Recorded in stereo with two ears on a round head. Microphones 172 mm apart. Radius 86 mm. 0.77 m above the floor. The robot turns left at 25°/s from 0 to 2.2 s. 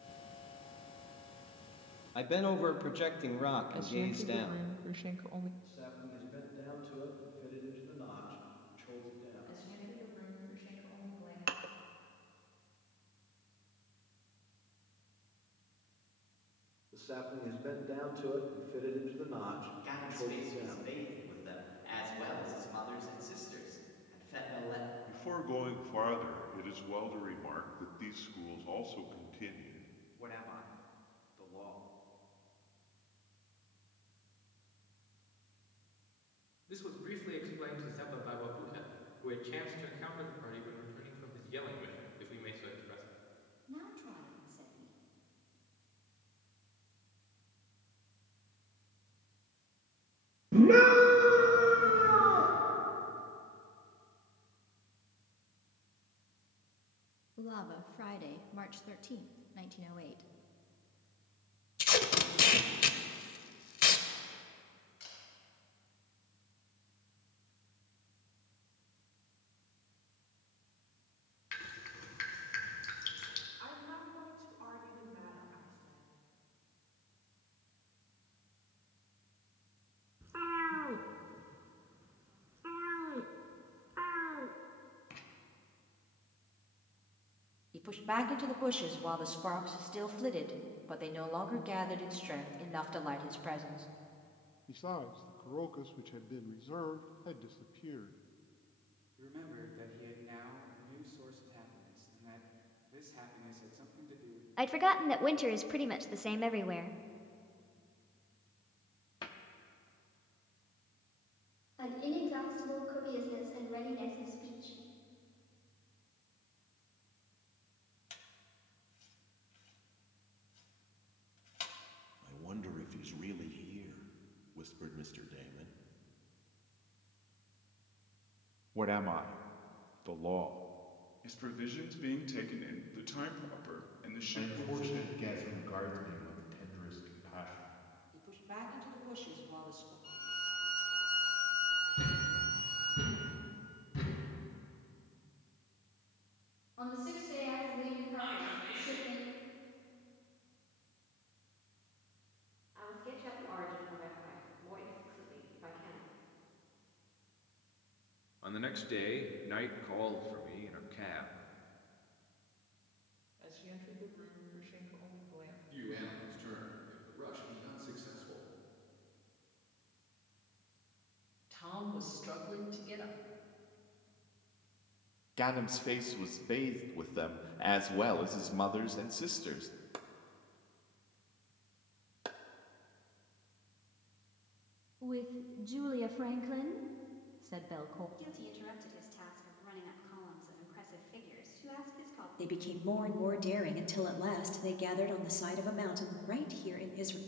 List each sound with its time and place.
2.1 s a man speaking: 30° left (ahead or behind), 0.8 m
3.7 s a woman speaking: 25° right (ahead or behind), 0.5 m
5.6 s a man speaking: 40° left (ahead or behind), 4 m
9.4 s a woman speaking: 50° left (ahead or behind), 4 m
11.5 s dishes clattering: 50° right (ahead or behind), 0.5 m
16.9 s a man speaking: 20° right (ahead or behind), 2.5 m
19.8 s a man speaking: 80° left, 5.5 m
25.1 s a man speaking: 45° left (ahead or behind), 1.2 m
30.2 s a man speaking: 50° left (ahead or behind), 2.0 m
36.7 s a man speaking: 60° left (ahead or behind), 2.5 m
43.7 s a woman speaking: 25° right (ahead or behind), 3.5 m
50.5 s a scream: 45° right (ahead or behind), 1.1 m
57.4 s a woman speaking: 50° left (ahead or behind), 0.7 m
61.8 s tape being pulled: 50° left (ahead or behind), 0.7 m
65.0 s a camera shutter: 65° left (ahead or behind), 6 m
71.5 s dripping: 50° left (ahead or behind), 2 m
73.6 s a woman speaking: 70° right (ahead or behind), 3.5 m
80.2 s a cat meowing: 15° right (ahead or behind), 0.9 m
85.1 s writing: 50° left (ahead or behind), 1.6 m
87.7 s a woman speaking: 5° right (ahead or behind), 1.2 m
94.7 s a man speaking: 25° left (ahead or behind), 0.5 m
99.2 s a man speaking: 30° right (ahead or behind), 2 m
104.6 s a woman speaking: centre (ahead or behind), 0.6 m
109.2 s a cupboard door: 20° left (ahead or behind), 1.0 m
111.8 s a woman speaking: 25° left (ahead or behind), 4.5 m
118.1 s a squeak: 40° left (ahead or behind), 1.1 m
122.2 s a man speaking: 35° right (ahead or behind), 1.0 m
128.8 s a man speaking: 30° right (ahead or behind), 0.5 m
131.2 s a man speaking: 50° left (ahead or behind), 1.3 m
134.3 s a man speaking: 30° left (ahead or behind), 3 m
138.1 s a woman speaking: 45° right (ahead or behind), 2.5 m
140.0 s a violin: 45° left (ahead or behind), 4 m
142.0 s a thud: 65° left (ahead or behind), 3.5 m
146.8 s a woman speaking: 45° left (ahead or behind), 4 m
148.2 s whispering: 15° right (ahead or behind), 6 m
152.8 s a woman speaking: 10° right (ahead or behind), 3.5 m
158.4 s a man speaking: 55° left (ahead or behind), 1.2 m
163.4 s a woman speaking: 35° right (ahead or behind), 3 m
165.7 s a man speaking: 75° right (ahead or behind), 4 m
171.5 s a woman speaking: 10° left (ahead or behind), 3.5 m
175.4 s a man speaking: 25° left (ahead or behind), 0.7 m
179.9 s chopping: 30° right (ahead or behind), 0.7 m
185.0 s a woman speaking: 20° right (ahead or behind), 0.7 m
188.2 s a woman speaking: 25° left (ahead or behind), 2.5 m
192.4 s a woman speaking: 50° left (ahead or behind), 1.3 m